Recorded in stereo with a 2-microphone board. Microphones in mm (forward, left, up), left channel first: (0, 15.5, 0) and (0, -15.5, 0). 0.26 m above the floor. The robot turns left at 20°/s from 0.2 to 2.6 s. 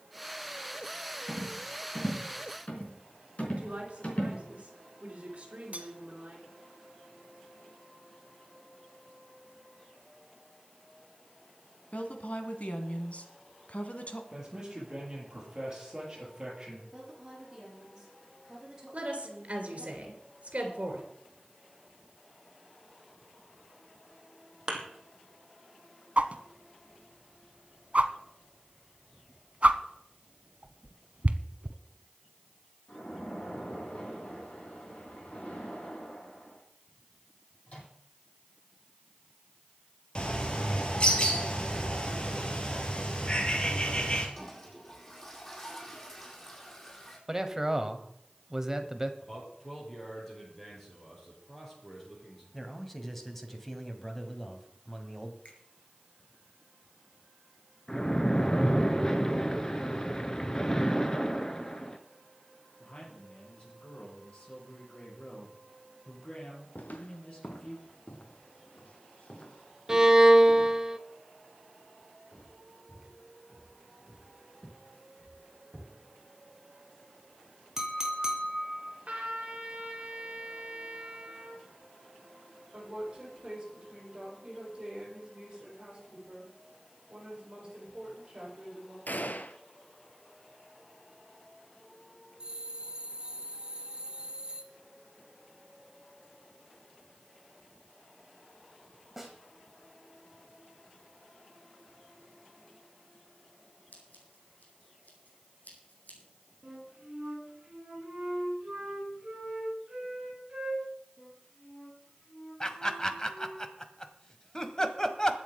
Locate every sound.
1.3 s a rattle: 25° left (ahead or behind), 3.5 m; by 4.4 s 50° left (ahead or behind), 3.5 m
3.6 s a woman speaking: 40° right (ahead or behind), 3 m
5.7 s cutlery clinking: 50° right (ahead or behind), 1.3 m
11.9 s a woman speaking: 55° left (ahead or behind), 1.7 m
14.3 s a man speaking: 20° right (ahead or behind), 7 m
16.9 s a woman speaking: 15° right (ahead or behind), 10 m
18.9 s a woman speaking: 50° right (ahead or behind), 3.5 m
24.7 s a thud: 20° right (ahead or behind), 2.5 m
26.2 s a whoosh: 50° right (ahead or behind), 0.9 m
32.9 s a splash: 70° left (ahead or behind), 7 m
37.7 s a microwave: 55° left (ahead or behind), 8 m
40.1 s a bird: 35° left (ahead or behind), 2.5 m
44.4 s a toilet flushing: 20° left (ahead or behind), 4.5 m
47.3 s a man speaking: 15° right (ahead or behind), 1.2 m
49.2 s a man speaking: 10° left (ahead or behind), 7 m
52.5 s a man speaking: 10° left (ahead or behind), 1.7 m
55.5 s a finger snap: 55° left (ahead or behind), 3.5 m
57.9 s a splash: 25° left (ahead or behind), 1.2 m
62.8 s a man speaking: 45° left (ahead or behind), 6 m
66.8 s footsteps: 85° left, 1.9 m; by 70.7 s 45° left (ahead or behind), 4.5 m
69.9 s a violin: 20° right (ahead or behind), 0.7 m
72.3 s footsteps: 5° left (ahead or behind), 9.5 m; by 75.9 s 20° right (ahead or behind), 8 m
77.8 s a clink: 20° right (ahead or behind), 1.7 m
79.1 s a trumpet: 45° right (ahead or behind), 3.5 m
82.7 s a woman speaking: 30° right (ahead or behind), 10 m
89.1 s a gunshot: 85° left, 0.9 m
92.4 s a bell: 30° right (ahead or behind), 1.5 m
99.2 s a snare drum: 5° right (ahead or behind), 2.5 m
103.9 s scissors: 70° left (ahead or behind), 3.5 m
106.6 s a flute: 35° right (ahead or behind), 9.5 m
111.2 s a flute: 30° left (ahead or behind), 6 m
112.6 s laughter: 25° left (ahead or behind), 1.4 m